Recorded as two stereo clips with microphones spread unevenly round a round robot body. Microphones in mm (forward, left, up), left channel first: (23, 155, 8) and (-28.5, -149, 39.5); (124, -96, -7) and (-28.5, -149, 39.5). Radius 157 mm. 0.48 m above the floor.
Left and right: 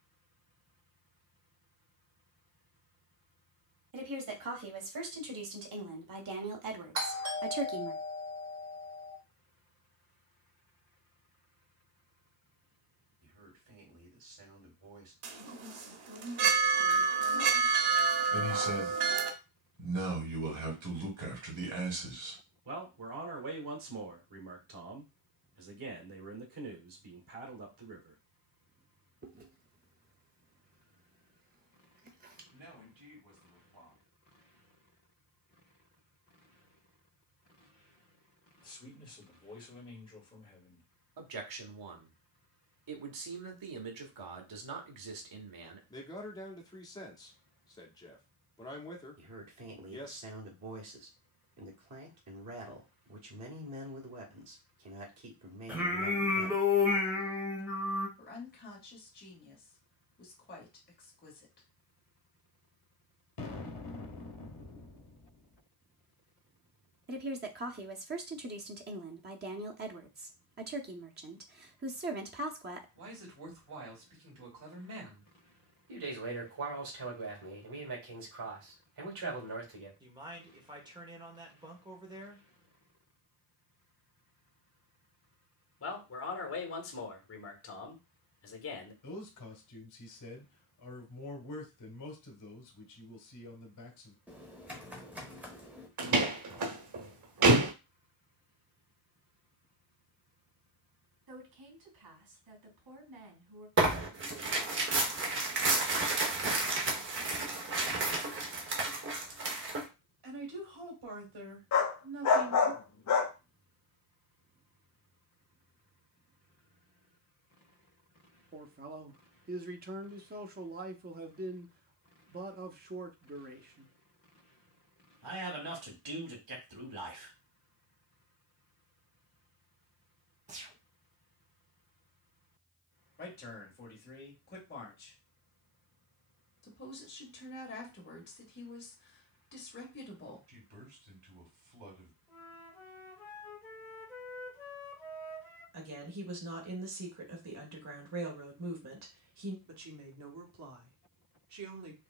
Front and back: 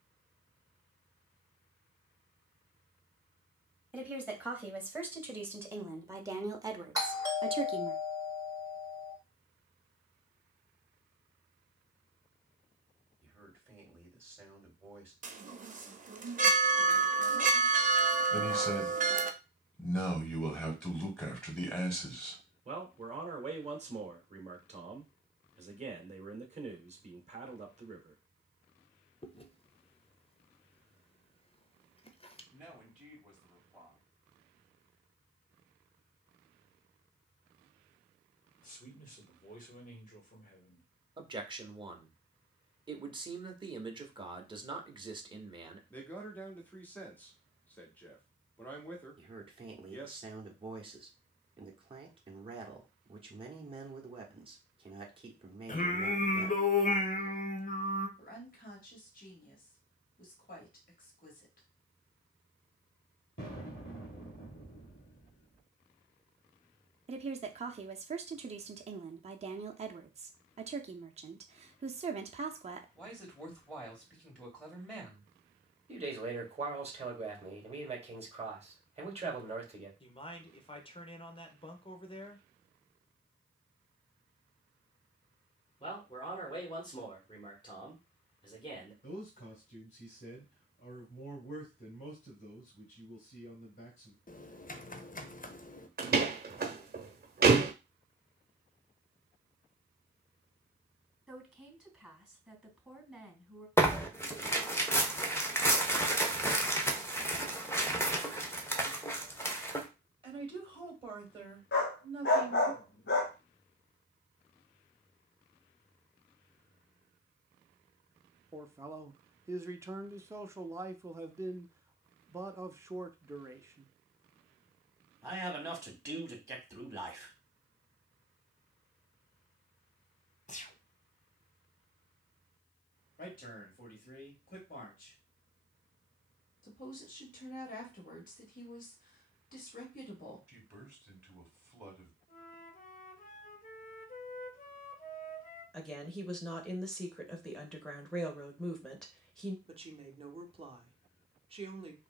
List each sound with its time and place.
3.9 s a woman speaking: 75° right, 2.5 m; by 8.0 s 115° right, 0.9 m
7.0 s a doorbell: 85° right, 3 m
13.2 s a man speaking: 75° right, 3 m
15.2 s a chime: 110° right, 1.0 m
18.3 s a man speaking: 60° right, 2.5 m
22.6 s a man speaking: 105° right, 1.7 m
29.2 s chewing: 35° right, 0.9 m
32.5 s a woman speaking: 75° right, 3 m
38.6 s a man speaking: 10° left, 2 m
41.2 s a man speaking: 90° right, 1.4 m
45.9 s a man speaking: 30° left, 1.1 m
49.2 s a man speaking: 100° right, 1.7 m
55.7 s singing: 15° right, 1.2 m
58.2 s a woman speaking: 25° left, 2.5 m
63.4 s an explosion: 75° left, 1.8 m
67.1 s a woman speaking: 125° right, 0.7 m
73.0 s a man speaking: 70° right, 3 m
75.9 s a man speaking: 105° right, 2.5 m
80.0 s a man speaking: 20° right, 1.3 m
85.8 s a man speaking: 60° left, 1.6 m
89.0 s a man speaking: 60° left, 2 m
94.3 s typing on a keyboard: 10° right, 0.9 m
96.0 s a door slam: 125° right, 1.2 m
101.3 s a woman speaking: 75° right, 3.5 m
103.8 s tearing paper: 45° right, 1.2 m
110.2 s a woman speaking: 100° right, 2.5 m
111.7 s a dog barking: 40° left, 0.8 m
118.5 s a man speaking: 70° right, 0.7 m
125.2 s a man speaking: 85° right, 3 m
130.5 s a gunshot: 30° right, 0.9 m
133.2 s a man speaking: 25° left, 2.5 m
136.6 s a woman speaking: 30° left, 2 m
140.5 s a man speaking: 80° right, 3 m
142.3 s a flute: straight ahead, 1.7 m
145.7 s a woman speaking: 60° right, 1.7 m
149.7 s a woman speaking: 100° right, 1.3 m